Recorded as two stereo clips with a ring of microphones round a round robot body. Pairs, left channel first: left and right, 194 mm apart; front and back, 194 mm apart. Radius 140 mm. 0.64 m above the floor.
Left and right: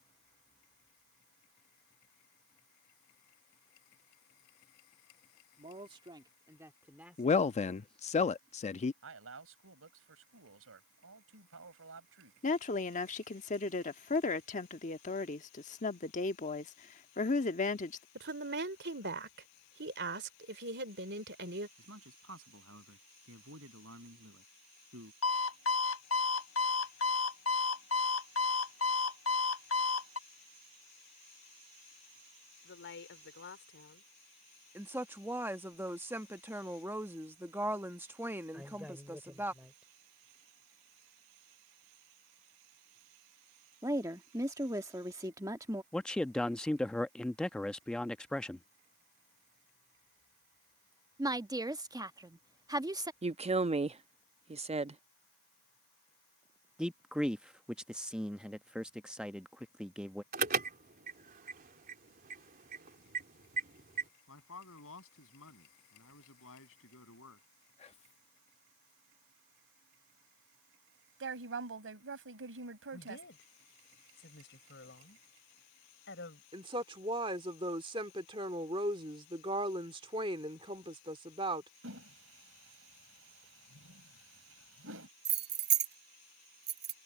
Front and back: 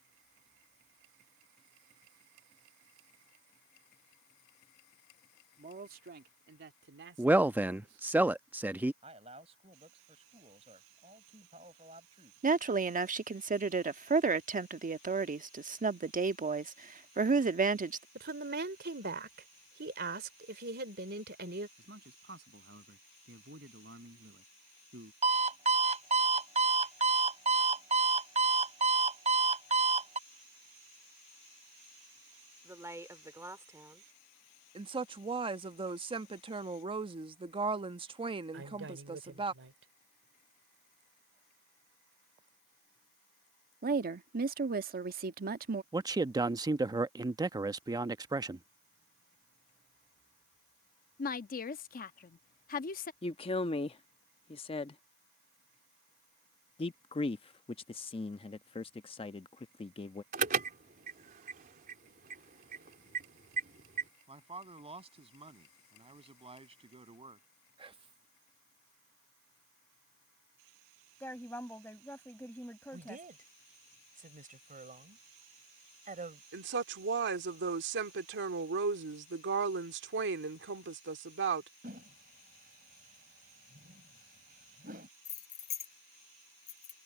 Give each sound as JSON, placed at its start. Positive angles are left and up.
{"t": 5.6, "sound": "a man speaking", "azimuth_deg": -140}
{"t": 7.2, "sound": "a man speaking", "azimuth_deg": 105}
{"t": 9.0, "sound": "a man speaking", "azimuth_deg": -110}
{"t": 12.4, "sound": "a woman speaking", "azimuth_deg": 140}
{"t": 18.1, "sound": "a woman speaking", "azimuth_deg": -130}
{"t": 21.8, "sound": "a man speaking", "azimuth_deg": -130}
{"t": 25.2, "sound": "an alarm clock", "azimuth_deg": 125}
{"t": 32.6, "sound": "a woman speaking", "azimuth_deg": 105}
{"t": 34.8, "sound": "a woman speaking", "azimuth_deg": -160}
{"t": 38.5, "sound": "a man speaking", "azimuth_deg": -175}
{"t": 43.8, "sound": "a woman speaking", "azimuth_deg": -160}
{"t": 45.9, "sound": "a man speaking", "azimuth_deg": 170}
{"t": 51.2, "sound": "a woman speaking", "azimuth_deg": -25}
{"t": 53.2, "sound": "a woman speaking", "azimuth_deg": -50}
{"t": 56.8, "sound": "a man speaking", "azimuth_deg": -10}
{"t": 60.3, "sound": "an alarm", "azimuth_deg": -135}
{"t": 64.3, "sound": "a man speaking", "azimuth_deg": 120}
{"t": 67.8, "sound": "whispering", "azimuth_deg": 135}
{"t": 71.2, "sound": "a woman speaking", "azimuth_deg": -85}
{"t": 72.9, "sound": "a woman speaking", "azimuth_deg": 135}
{"t": 76.5, "sound": "a woman speaking", "azimuth_deg": -160}
{"t": 81.8, "sound": "a whoosh", "azimuth_deg": -120}
{"t": 85.2, "sound": "keys jangling", "azimuth_deg": -60}